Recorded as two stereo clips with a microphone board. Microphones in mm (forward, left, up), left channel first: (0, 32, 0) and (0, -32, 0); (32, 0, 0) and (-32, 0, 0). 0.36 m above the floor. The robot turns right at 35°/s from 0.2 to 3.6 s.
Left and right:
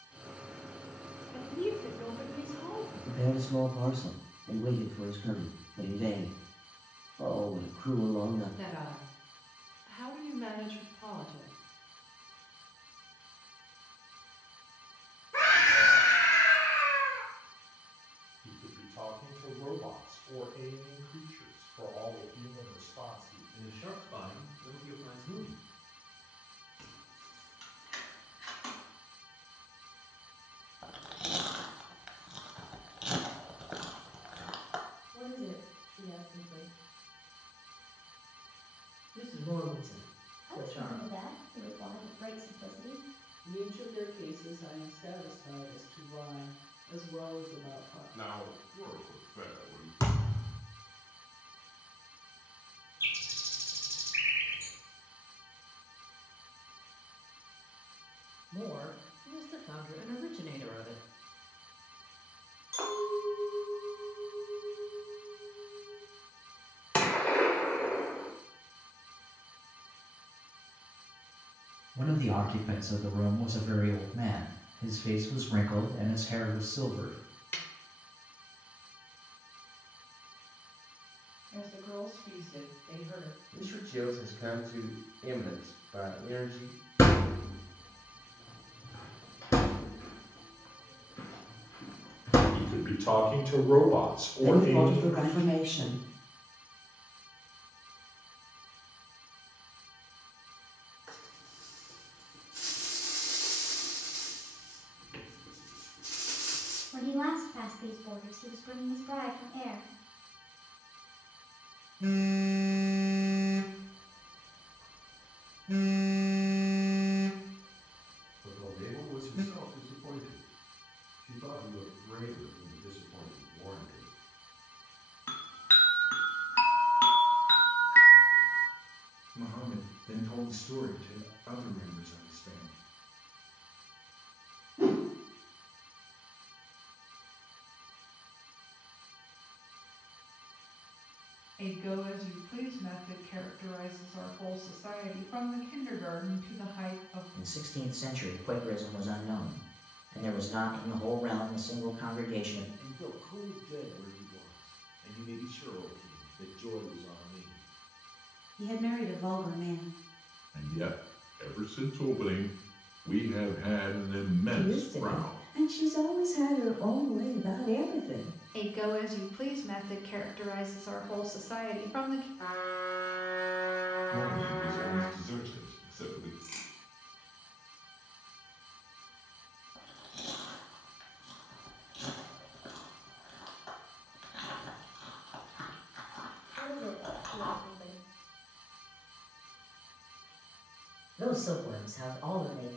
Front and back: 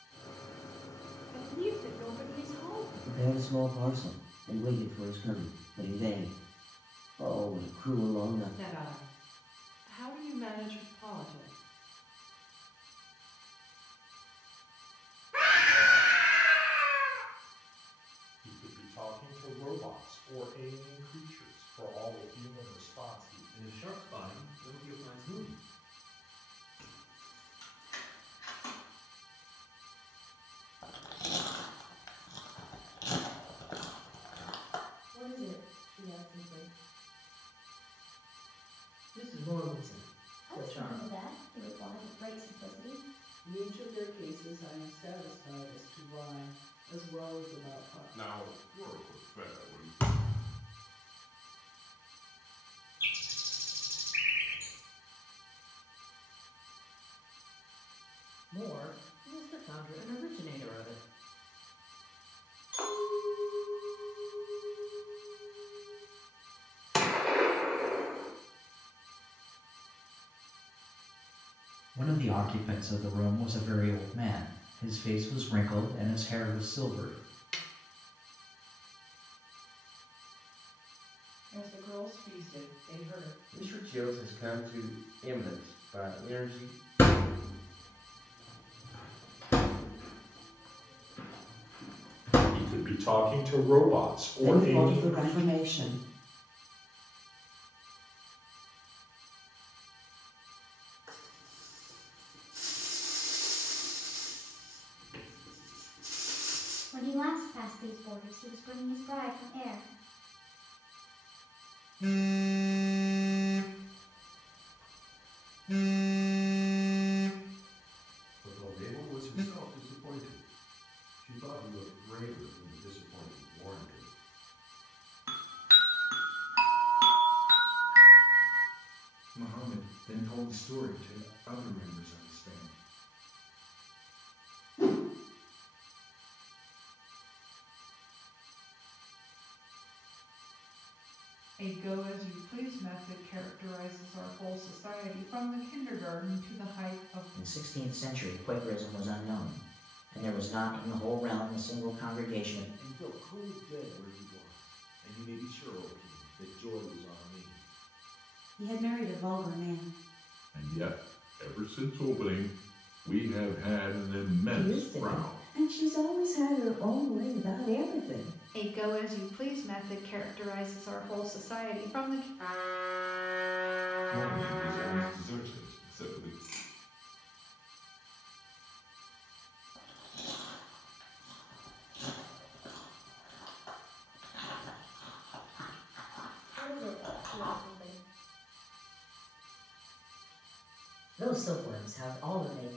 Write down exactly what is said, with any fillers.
Prepare a small parcel and wait it for his coming, but in vain. Oh, what a cruel Lola. said I. How do you manage with politics? He could be talking to robots or alien creatures for all the human response he In a shark's body, what if you'll find smoothies? What is it? She asked simply. This is Mormington, I was thinking of that, he replied with great simplicity. In each of their cases, I am satisfied as to why, as well as about how. Now, we're pathetic. Moore was the founder and originator of it. One of the occupants of the room was a very old man. His face was wrinkled and his hair was silvery. As the girls feasted, they heard. Mister Childs has come to eminence by energy. He could be talking to robots or then he called it the Reformation. When he last passed these borders, he was bringing his bride from Air. But though Mabel was herself disappointed, she thought he looked braver than the disappointment warranted. Muhammad then told the story to other members of his family. A go-as-you-please method characterizes our whole society from the kindergarten to the height of... In the sixteenth century, Quakerism was unknown, and there was not in the whole realm a single congregation of... And felt cold dead where he was. And you may be sure, O king, that joy was on me. He had married a vulgar man. And yet, ever since opening, we have had an immense row. And she's always had her own way about everything. A go-as-you-please method characterizes our whole society from the... Mormington was almost deserted, except for the... What is it? She asked simply. Those silkworms have all that they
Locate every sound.
1.3 s a woman speaking: 55° left, 0.8 m; by 2.8 s 105° left, 0.8 m
2.9 s a man speaking: 170° left, 2 m; by 8.5 s 165° right, 2 m
8.6 s a woman speaking: 40° left, 1.0 m
15.3 s a scream: 120° left, 1.2 m
18.4 s a man speaking: 80° right, 1.5 m
23.5 s a man speaking: 135° right, 1.6 m
26.8 s keys jangling: 5° right, 1.7 m
30.8 s chewing: 10° right, 0.6 m
35.1 s a woman speaking: 170° right, 2.5 m
39.1 s a woman speaking: 80° right, 1.3 m
40.5 s a woman speaking: 40° right, 1.7 m
43.4 s a woman speaking: 40° left, 2 m
48.1 s a man speaking: 55° left, 1.7 m
50.0 s a thud: 55° left, 1.1 m
53.0 s a bird: 135° right, 0.7 m
58.5 s a woman speaking: 15° right, 1.0 m
62.7 s a clink: 120° right, 1.6 m
66.9 s a gunshot: 85° left, 0.9 m
72.0 s a man speaking: 110° right, 1.7 m
77.5 s a snare drum: 75° left, 0.7 m
81.5 s a woman speaking: 155° right, 1.9 m
83.5 s a man speaking: 120° right, 1.6 m
87.0 s a thud: 50° left, 0.9 m
92.5 s a man speaking: 110° left, 1.1 m
94.4 s a woman speaking: 170° right, 2.5 m
101.1 s a rattle: 165° right, 2.5 m
106.9 s a woman speaking: 140° right, 2.5 m
112.0 s a phone buzzing: 85° right, 0.6 m
118.4 s a man speaking: 85° right, 1.7 m
125.3 s a chime: 140° left, 0.6 m
129.3 s a man speaking: 35° left, 0.9 m
134.8 s a whoosh: 35° right, 1.3 m
141.6 s a woman speaking: 155° left, 2 m
147.3 s a man speaking: 30° right, 0.9 m
152.8 s a man speaking: 25° left, 1.1 m
158.6 s a woman speaking: 165° left, 2 m
160.5 s a man speaking: 150° right, 1.0 m
164.5 s a woman speaking: 175° right, 1.3 m
168.5 s a woman speaking: 40° left, 0.8 m
172.4 s a trumpet: 95° left, 0.7 m
174.1 s a man speaking: 25° left, 1.6 m
176.4 s a crack: 50° left, 1.2 m
179.8 s chewing: straight ahead, 1.5 m
186.6 s a woman speaking: 125° left, 1.4 m
191.2 s a man speaking: 130° right, 1.4 m